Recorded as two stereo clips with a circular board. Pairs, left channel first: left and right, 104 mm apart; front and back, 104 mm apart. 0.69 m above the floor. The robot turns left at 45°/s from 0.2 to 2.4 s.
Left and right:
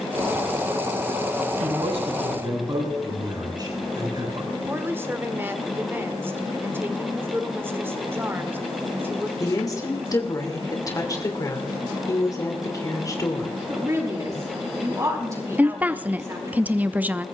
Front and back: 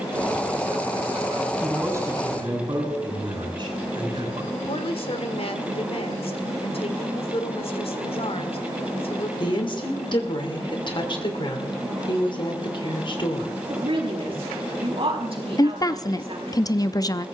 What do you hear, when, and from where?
1.6 s a man speaking: 100° right, 7.5 m; by 4.4 s 140° right, 7.5 m
4.5 s a woman speaking: 20° right, 1.7 m
9.4 s a woman speaking: 35° left, 2.5 m
13.7 s a woman speaking: 150° right, 5 m
15.6 s a woman speaking: 25° right, 0.6 m